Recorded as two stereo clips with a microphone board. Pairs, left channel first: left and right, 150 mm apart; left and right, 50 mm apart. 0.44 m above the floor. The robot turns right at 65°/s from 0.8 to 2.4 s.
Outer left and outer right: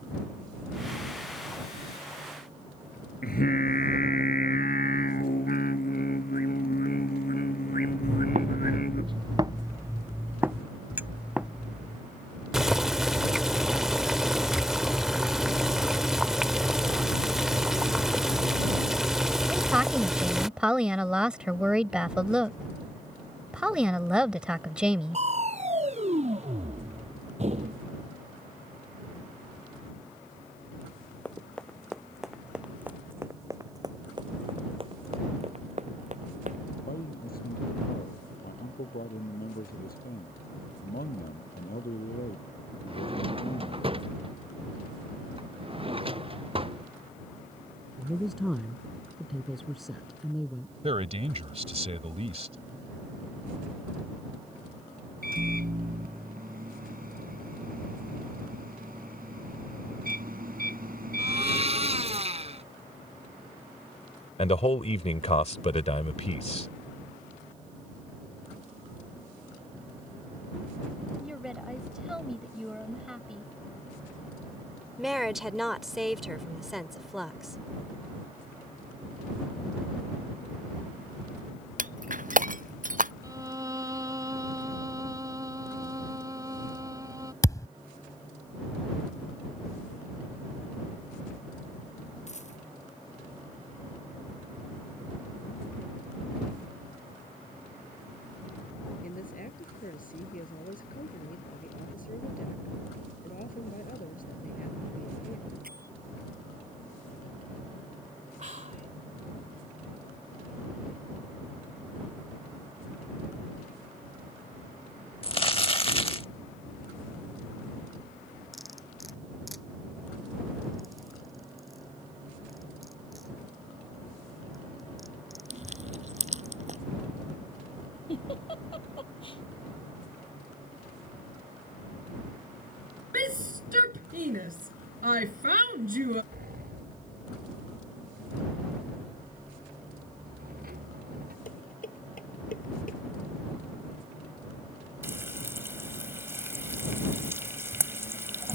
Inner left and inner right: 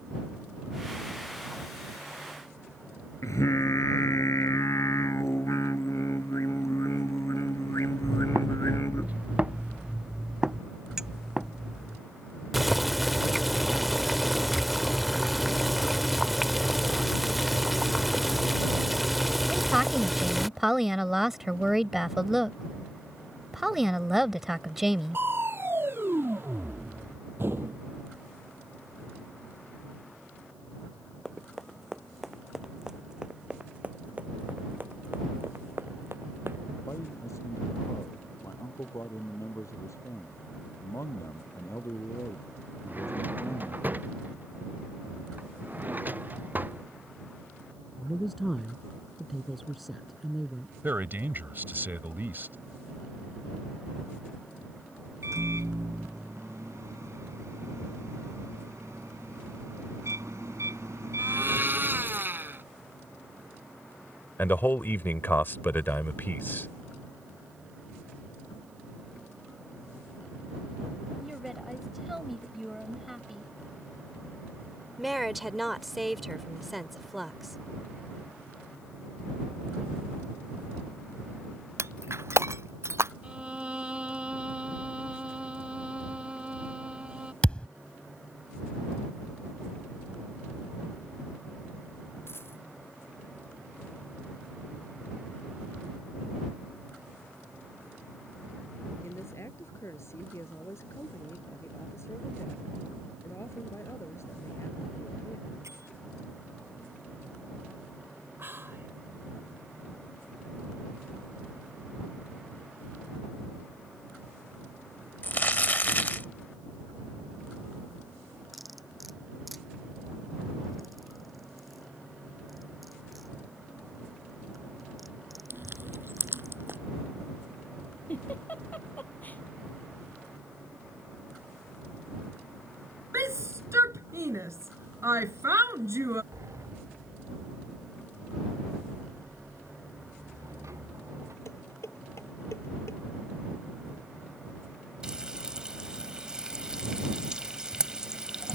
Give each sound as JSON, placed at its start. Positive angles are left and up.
{"t": 3.2, "sound": "singing", "side_deg": 80}
{"t": 8.0, "sound": "footsteps", "side_deg": -65}
{"t": 11.0, "sound": "a clink", "side_deg": -10}
{"t": 12.5, "sound": "boiling", "side_deg": -5}
{"t": 19.5, "sound": "a woman speaking", "side_deg": -5}
{"t": 25.1, "sound": "crushing", "side_deg": -50}
{"t": 31.2, "sound": "running footsteps", "side_deg": 10}
{"t": 36.9, "sound": "a man speaking", "side_deg": 85}
{"t": 42.9, "sound": "a drawer", "side_deg": -35}
{"t": 48.0, "sound": "a man speaking", "side_deg": 0}
{"t": 50.8, "sound": "a man speaking", "side_deg": -45}
{"t": 55.2, "sound": "a microwave", "side_deg": -75}
{"t": 61.2, "sound": "a blender", "side_deg": -45}
{"t": 64.4, "sound": "a man speaking", "side_deg": 45}
{"t": 71.2, "sound": "a woman speaking", "side_deg": -5}
{"t": 75.0, "sound": "a woman speaking", "side_deg": 0}
{"t": 81.8, "sound": "breaking glass", "side_deg": -65}
{"t": 83.2, "sound": "a violin", "side_deg": -25}
{"t": 87.4, "sound": "a thud", "side_deg": 25}
{"t": 92.3, "sound": "a dropped coin", "side_deg": 50}
{"t": 99.0, "sound": "a woman speaking", "side_deg": 65}
{"t": 105.6, "sound": "a bell", "side_deg": -80}
{"t": 108.4, "sound": "whispering", "side_deg": -55}
{"t": 115.2, "sound": "crumpling", "side_deg": 40}
{"t": 118.5, "sound": "cutlery clinking", "side_deg": 0}
{"t": 125.5, "sound": "crushing", "side_deg": -50}
{"t": 128.1, "sound": "a giggle", "side_deg": 35}
{"t": 133.1, "sound": "a shout", "side_deg": -70}
{"t": 136.3, "sound": "a sliding door", "side_deg": -75}
{"t": 141.4, "sound": "dishes clattering", "side_deg": 65}
{"t": 145.0, "sound": "frying", "side_deg": -15}